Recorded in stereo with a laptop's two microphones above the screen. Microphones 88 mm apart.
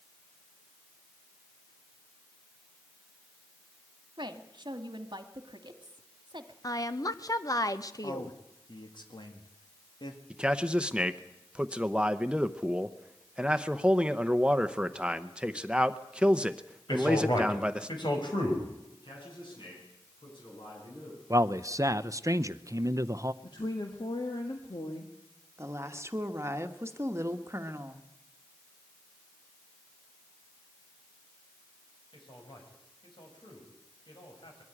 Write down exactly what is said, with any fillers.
Pray, shall you invite the crickets? Said, I am much obliged to you. Oh, he exclaimed. If he catches a snake, puts it alive into the pool, and after holding it underwater for a time, takes it out, kills it, and it's lays it right. down by the... It's all true. Catches a snake, puts it alive into the pool. While they sat, a stranger came into the hall. Between employer and employee, the last to arrive was the little colonel. It's all right. It's all true. It all happened.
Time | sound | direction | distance
4.2 | a woman speaking | 65° right (ahead or behind) | 1.9 m
6.6 | a woman speaking | 45° left (ahead or behind) | 0.9 m
8.0 | a man speaking | 65° left (ahead or behind) | 2 m
10.3 | a man speaking | 10° right (ahead or behind) | 0.7 m
16.9 | a man speaking | 65° left (ahead or behind) | 6 m
18.9 | a man speaking | 70° left (ahead or behind) | 8.5 m
21.3 | a man speaking | 40° right (ahead or behind) | 0.7 m
23.4 | a woman speaking | 70° left (ahead or behind) | 1.7 m
25.6 | a woman speaking | 35° right (ahead or behind) | 1.1 m
32.1 | a man speaking | 70° left (ahead or behind) | 6.5 m